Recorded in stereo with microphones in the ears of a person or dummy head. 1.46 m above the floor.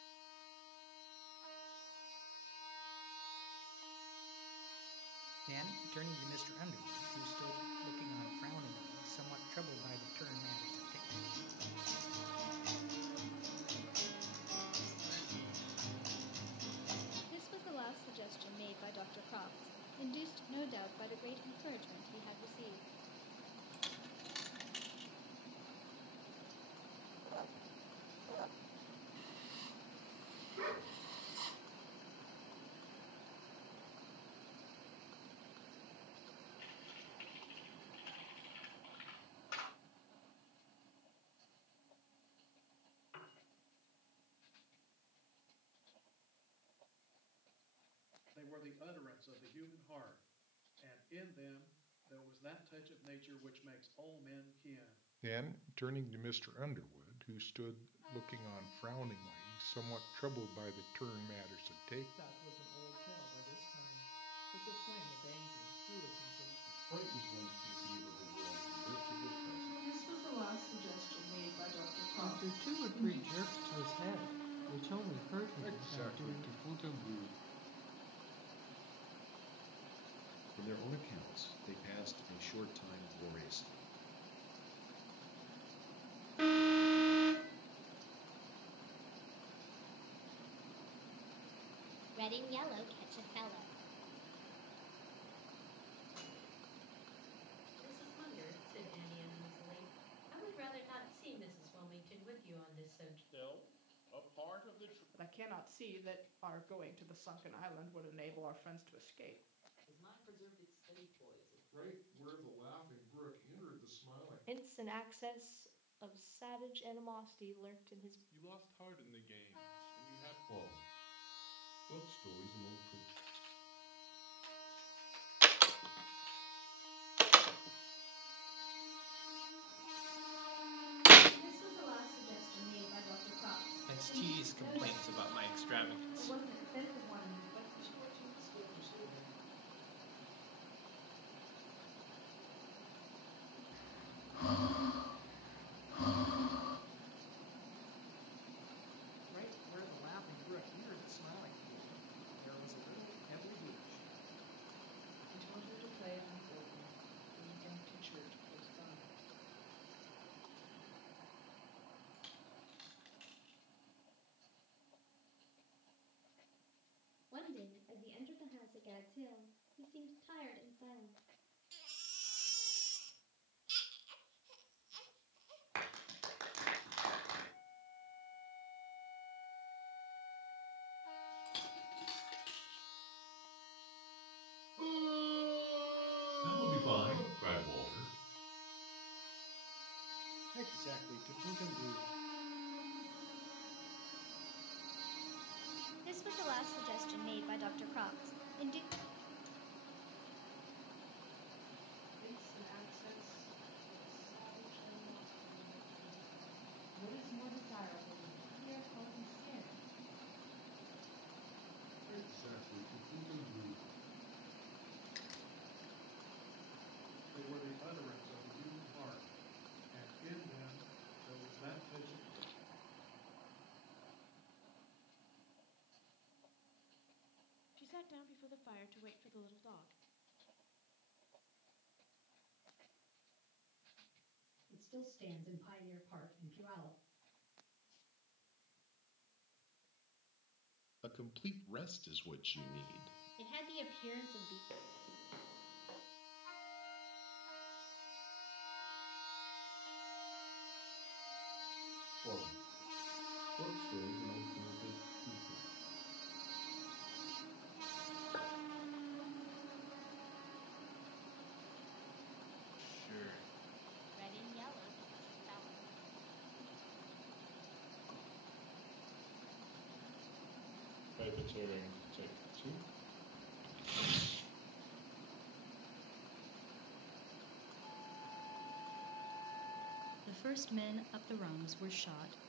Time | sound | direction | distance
5.5 | a man speaking | 55° right (ahead or behind) | 0.8 m
11.1 | a guitar | 55° right (ahead or behind) | 9 m
17.3 | a woman speaking | 25° left (ahead or behind) | 0.8 m
23.7 | a dropped coin | centre (ahead or behind) | 1.1 m
27.2 | a squeak | 45° right (ahead or behind) | 0.5 m
29.1 | writing | 60° right (ahead or behind) | 4.5 m
30.6 | a dog barking | 80° right | 6.5 m
36.6 | typing on a keyboard | 55° left (ahead or behind) | 5 m
43.1 | a piano | 60° left (ahead or behind) | 1.9 m
48.4 | a man speaking | 10° right (ahead or behind) | 3.5 m
55.2 | a man speaking | 15° right (ahead or behind) | 0.6 m
62.2 | a woman speaking | 35° left (ahead or behind) | 1.2 m
66.7 | a man speaking | 40° right (ahead or behind) | 8 m
69.8 | a woman speaking | 30° right (ahead or behind) | 5.5 m
72.2 | a woman speaking | 20° right (ahead or behind) | 1.1 m
75.6 | a man speaking | 5° left (ahead or behind) | 1.1 m
80.6 | a man speaking | 55° left (ahead or behind) | 1.0 m
86.4 | an alarm | 5° right (ahead or behind) | 3 m
92.2 | a woman speaking | 30° right (ahead or behind) | 1.6 m
96.1 | a microwave | 10° right (ahead or behind) | 6.5 m
97.8 | a woman speaking | 5° right (ahead or behind) | 7 m
103.3 | a man speaking | 25° left (ahead or behind) | 2 m
105.1 | a woman speaking | 45° right (ahead or behind) | 0.9 m
109.9 | a man speaking | 25° left (ahead or behind) | 6 m
111.7 | a man speaking | 80° right | 4.5 m
114.5 | a woman speaking | 10° right (ahead or behind) | 1.5 m
118.3 | a man speaking | 15° left (ahead or behind) | 1.9 m
120.5 | a man speaking | 50° left (ahead or behind) | 2.5 m
123.1 | tapping | 35° right (ahead or behind) | 9 m
125.4 | a door slam | 10° right (ahead or behind) | 0.5 m
131.4 | a woman speaking | 25° right (ahead or behind) | 6.5 m
133.9 | a man speaking | 75° right (ahead or behind) | 1.6 m
136.2 | a woman speaking | 15° right (ahead or behind) | 3 m
137.5 | a man speaking | 70° right (ahead or behind) | 7.5 m
143.7 | breathing | 50° left (ahead or behind) | 1.7 m
149.3 | a man speaking | 60° left (ahead or behind) | 1.5 m
155.3 | a woman speaking | 45° right (ahead or behind) | 4 m
162.1 | a dropped coin | 10° right (ahead or behind) | 2.0 m
167.3 | a woman speaking | 15° right (ahead or behind) | 3.5 m
171.7 | a baby crying | 55° right (ahead or behind) | 1.7 m
175.8 | a clap | 65° right (ahead or behind) | 4.5 m
177.5 | a flute | 45° left (ahead or behind) | 0.6 m
181.4 | a dropped coin | 20° left (ahead or behind) | 1.1 m
184.8 | a scream | 25° right (ahead or behind) | 9 m
186.4 | a man speaking | 70° right (ahead or behind) | 5 m
190.5 | a man speaking | 45° right (ahead or behind) | 1.8 m
196.1 | a woman speaking | 35° right (ahead or behind) | 1.1 m
198.9 | a thud | 25° left (ahead or behind) | 1.3 m
202.2 | a woman speaking | 60° right (ahead or behind) | 7 m
207.0 | a woman speaking | 15° left (ahead or behind) | 2 m
212.1 | a man speaking | 70° right (ahead or behind) | 4.5 m
215.1 | a crack | 55° left (ahead or behind) | 1.4 m
217.3 | a man speaking | 20° right (ahead or behind) | 3 m
222.3 | footsteps | 20° right (ahead or behind) | 3 m
227.8 | a woman speaking | 55° left (ahead or behind) | 1.0 m
234.7 | a woman speaking | 40° right (ahead or behind) | 8.5 m
241.0 | a man speaking | 30° left (ahead or behind) | 1.2 m
243.4 | a woman speaking | 35° left (ahead or behind) | 1.6 m
244.7 | footsteps | 35° right (ahead or behind) | 2 m
246.4 | a flute | 45° left (ahead or behind) | 1.8 m
252.2 | a man speaking | 20° right (ahead or behind) | 2.5 m
258.3 | a clink | 55° left (ahead or behind) | 2.5 m
262.8 | a man speaking | 70° left (ahead or behind) | 1.7 m
264.1 | a woman speaking | 5° right (ahead or behind) | 1.5 m
268.1 | a pop | 30° left (ahead or behind) | 6 m
271.2 | tearing paper | 30° right (ahead or behind) | 2.5 m
277.8 | a flute | 20° left (ahead or behind) | 0.7 m
280.3 | a woman speaking | 60° right (ahead or behind) | 1.2 m